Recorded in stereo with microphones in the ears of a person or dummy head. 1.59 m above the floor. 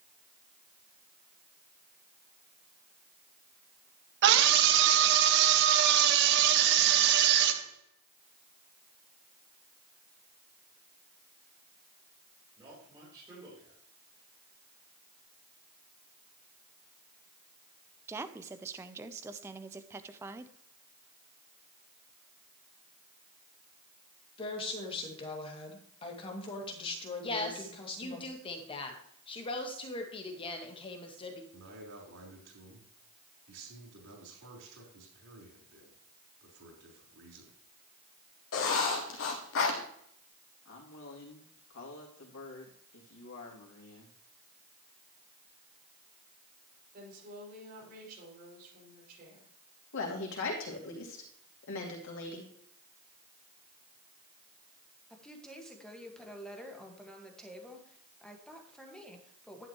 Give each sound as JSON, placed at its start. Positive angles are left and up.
{"t": 4.2, "sound": "a scream", "side_deg": -60, "distance_m": 1.7}
{"t": 12.6, "sound": "a man speaking", "side_deg": -15, "distance_m": 4.0}
{"t": 18.1, "sound": "a woman speaking", "side_deg": -10, "distance_m": 0.8}
{"t": 24.4, "sound": "a woman speaking", "side_deg": 35, "distance_m": 2.5}
{"t": 27.2, "sound": "a woman speaking", "side_deg": 35, "distance_m": 1.6}
{"t": 31.5, "sound": "a man speaking", "side_deg": -80, "distance_m": 4.5}
{"t": 38.5, "sound": "writing", "side_deg": 60, "distance_m": 1.7}
{"t": 40.6, "sound": "a man speaking", "side_deg": 70, "distance_m": 2.5}
{"t": 46.9, "sound": "a woman speaking", "side_deg": -45, "distance_m": 6.5}
{"t": 49.9, "sound": "a woman speaking", "side_deg": 70, "distance_m": 2.5}
{"t": 55.1, "sound": "a woman speaking", "side_deg": 5, "distance_m": 1.8}